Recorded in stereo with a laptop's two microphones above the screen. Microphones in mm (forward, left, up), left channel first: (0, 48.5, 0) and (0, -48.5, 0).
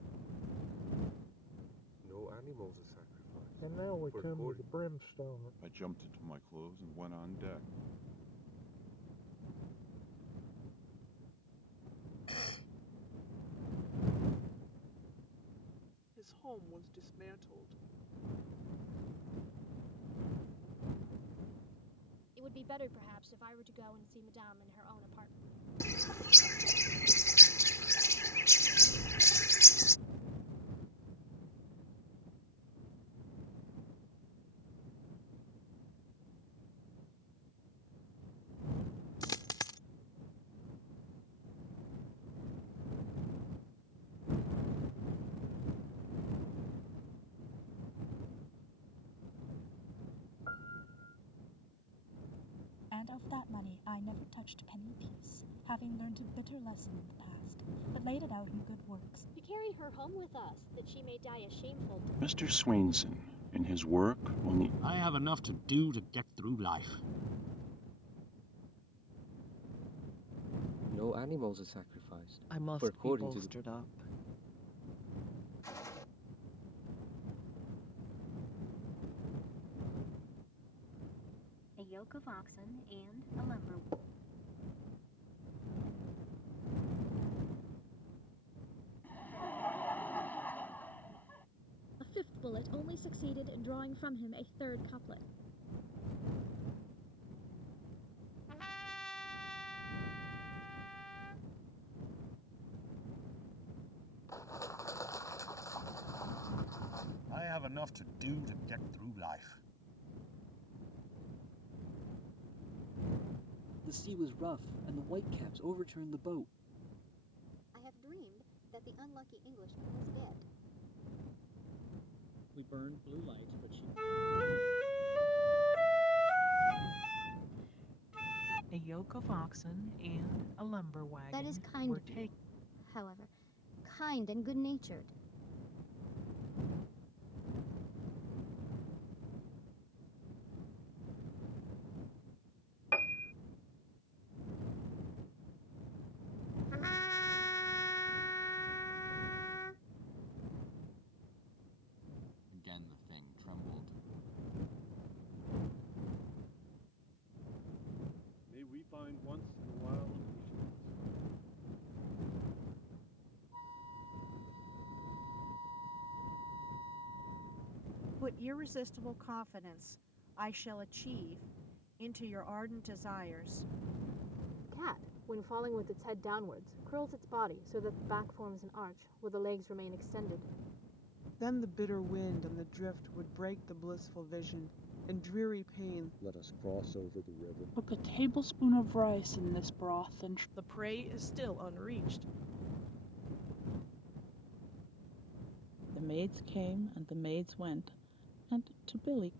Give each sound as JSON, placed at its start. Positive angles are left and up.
{"t": 2.0, "sound": "a man speaking", "side_deg": -30}
{"t": 3.6, "sound": "a man speaking", "side_deg": 55}
{"t": 5.6, "sound": "a man speaking", "side_deg": -20}
{"t": 12.3, "sound": "a cough", "side_deg": 75}
{"t": 16.2, "sound": "a woman speaking", "side_deg": 0}
{"t": 22.4, "sound": "a woman speaking", "side_deg": -70}
{"t": 25.8, "sound": "a bird", "side_deg": 30}
{"t": 39.2, "sound": "a dropped coin", "side_deg": 40}
{"t": 50.5, "sound": "a piano", "side_deg": 60}
{"t": 52.9, "sound": "a woman speaking", "side_deg": 70}
{"t": 59.4, "sound": "a woman speaking", "side_deg": 75}
{"t": 62.2, "sound": "a man speaking", "side_deg": -10}
{"t": 64.8, "sound": "a man speaking", "side_deg": -55}
{"t": 70.9, "sound": "a man speaking", "side_deg": -65}
{"t": 72.5, "sound": "a woman speaking", "side_deg": 15}
{"t": 75.6, "sound": "a gunshot", "side_deg": 35}
{"t": 81.8, "sound": "a woman speaking", "side_deg": 20}
{"t": 83.9, "sound": "tapping", "side_deg": -55}
{"t": 89.0, "sound": "laughter", "side_deg": 20}
{"t": 92.0, "sound": "a woman speaking", "side_deg": 55}
{"t": 98.5, "sound": "a trumpet", "side_deg": 5}
{"t": 104.3, "sound": "crushing", "side_deg": 30}
{"t": 107.3, "sound": "a man speaking", "side_deg": -40}
{"t": 113.9, "sound": "a man speaking", "side_deg": -60}
{"t": 117.7, "sound": "a woman speaking", "side_deg": -45}
{"t": 122.5, "sound": "a man speaking", "side_deg": -80}
{"t": 124.0, "sound": "a flute", "side_deg": -10}
{"t": 128.7, "sound": "a woman speaking", "side_deg": 5}
{"t": 131.3, "sound": "a woman speaking", "side_deg": 40}
{"t": 142.9, "sound": "a piano", "side_deg": 20}
{"t": 146.7, "sound": "a trumpet", "side_deg": 30}
{"t": 152.5, "sound": "a man speaking", "side_deg": -60}
{"t": 158.5, "sound": "a man speaking", "side_deg": 15}
{"t": 163.5, "sound": "a flute", "side_deg": -85}
{"t": 168.2, "sound": "a woman speaking", "side_deg": -25}
{"t": 174.7, "sound": "a woman speaking", "side_deg": -40}
{"t": 181.4, "sound": "a woman speaking", "side_deg": 40}
{"t": 186.2, "sound": "a man speaking", "side_deg": 45}
{"t": 187.8, "sound": "a woman speaking", "side_deg": 60}
{"t": 190.6, "sound": "a woman speaking", "side_deg": 0}
{"t": 195.9, "sound": "a woman speaking", "side_deg": -75}